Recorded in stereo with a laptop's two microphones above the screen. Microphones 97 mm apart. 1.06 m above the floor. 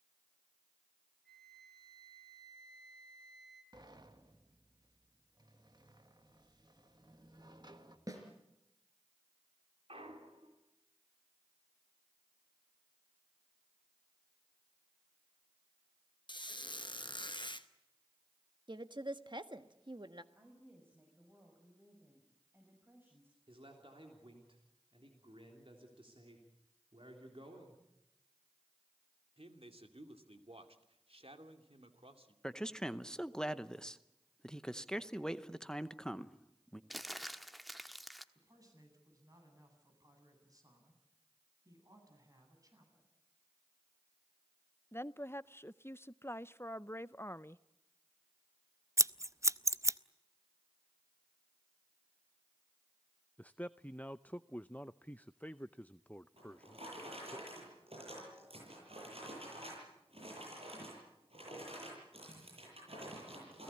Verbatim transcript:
Give it to this peasant. He would not. Ideas make the world we live in, and impressions. His left eye winked, and he grinned as if to say, "Where you're going?" Him they sedulously watched, shadowing him across. Sir Tristram was so glad of this that he could scarcely wait for the time to come. We... The parsonage was not enough for Padre Pisana. He ought to have a chaplain. Then perhaps a few supplies for our brave army. The step he now took was not a piece of favoritism toward Persians.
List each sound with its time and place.
1.2 s a flute: 5° left (ahead or behind), 3.5 m
3.7 s a sliding door: 45° right (ahead or behind), 1.4 m
8.1 s a snare drum: 40° right (ahead or behind), 4 m
9.9 s a clunk: 80° right, 3.5 m
16.3 s a squeak: 55° left (ahead or behind), 0.9 m
18.7 s a woman speaking: 55° right (ahead or behind), 1.6 m
20.3 s a woman speaking: 25° right (ahead or behind), 6 m
23.5 s a man speaking: 65° right (ahead or behind), 3.5 m
29.4 s a man speaking: 85° right, 2.5 m
32.4 s a man speaking: 5° left (ahead or behind), 0.8 m
36.9 s crumpling: centre (ahead or behind), 1.2 m
38.4 s a man speaking: 40° right (ahead or behind), 9 m
44.9 s a woman speaking: 25° left (ahead or behind), 0.6 m
49.0 s scissors: 30° right (ahead or behind), 0.6 m
53.4 s a man speaking: 15° left (ahead or behind), 0.5 m
56.4 s a drawer: 85° right, 10 m